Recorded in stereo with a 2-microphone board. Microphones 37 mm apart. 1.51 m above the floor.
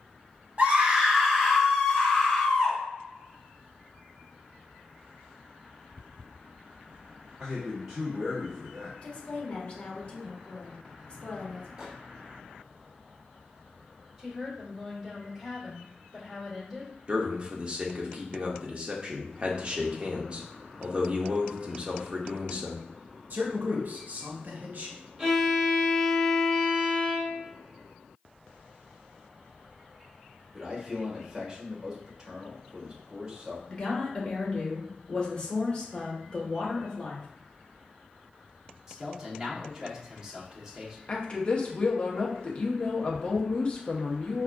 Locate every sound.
0.6 s a scream: 45° right (ahead or behind), 1.1 m; by 2.8 s 20° left (ahead or behind), 2.5 m
7.4 s a man speaking: 15° right (ahead or behind), 1.0 m
9.0 s a woman speaking: 40° left (ahead or behind), 1.3 m
11.8 s a microwave: 20° right (ahead or behind), 1.3 m
14.2 s a woman speaking: 5° right (ahead or behind), 2.0 m
17.1 s a man speaking: 35° right (ahead or behind), 0.7 m
23.3 s a man speaking: 55° right (ahead or behind), 1.0 m
25.2 s a violin: 15° right (ahead or behind), 1.1 m
30.5 s a man speaking: 20° right (ahead or behind), 1.6 m
33.7 s a woman speaking: 30° left (ahead or behind), 1.5 m
38.9 s a man speaking: 20° right (ahead or behind), 1.1 m
41.1 s a woman speaking: 35° left (ahead or behind), 0.8 m